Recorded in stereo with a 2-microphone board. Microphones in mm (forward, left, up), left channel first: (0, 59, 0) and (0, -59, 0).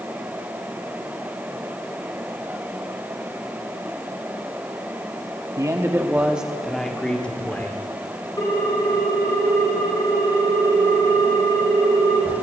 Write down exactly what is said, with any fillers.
The end of it was that I agreed to play.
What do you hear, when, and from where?
5.6 s a man speaking: 30° right (ahead or behind), 1.1 m; by 7.8 s 15° left (ahead or behind), 2 m
8.4 s a ringtone: 35° left (ahead or behind), 4 m